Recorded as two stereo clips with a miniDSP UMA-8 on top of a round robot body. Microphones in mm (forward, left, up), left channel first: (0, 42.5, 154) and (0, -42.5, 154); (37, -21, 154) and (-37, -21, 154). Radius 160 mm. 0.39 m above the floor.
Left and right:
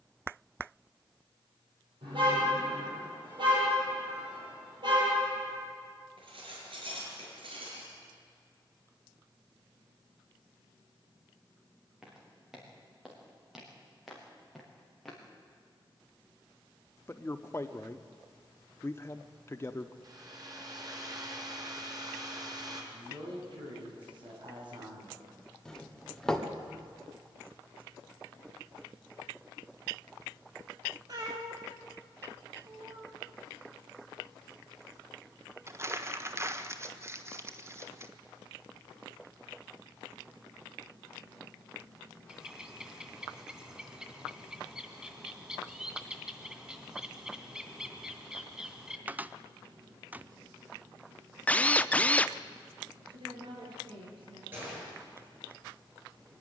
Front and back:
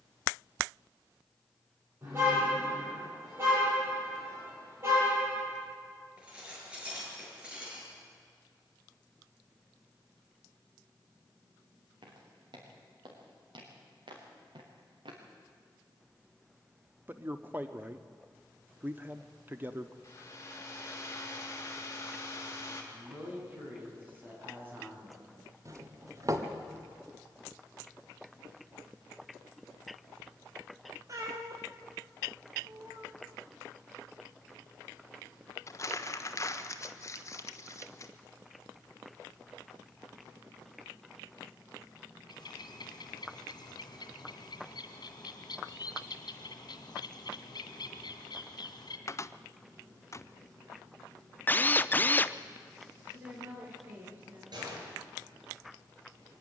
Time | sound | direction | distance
2.0 | a car horn | 120° right | 9.5 m
6.2 | dishes clattering | 105° right | 6 m
12.0 | footsteps | 170° right | 6 m
17.1 | a man speaking | 130° left | 1.0 m
20.0 | a hair dryer | 50° right | 3.5 m
22.9 | a man speaking | 115° right | 6 m
25.6 | a doorbell | 170° left | 1.9 m
31.1 | a cat meowing | 135° right | 3.5 m
35.7 | crumpling | 40° right | 1.4 m
42.3 | a bird | 10° right | 2.5 m
49.1 | a cupboard door | 25° right | 0.6 m
51.5 | a drill | 35° left | 0.7 m
53.1 | a woman speaking | 115° right | 7.5 m
54.5 | a gunshot | 155° right | 8.5 m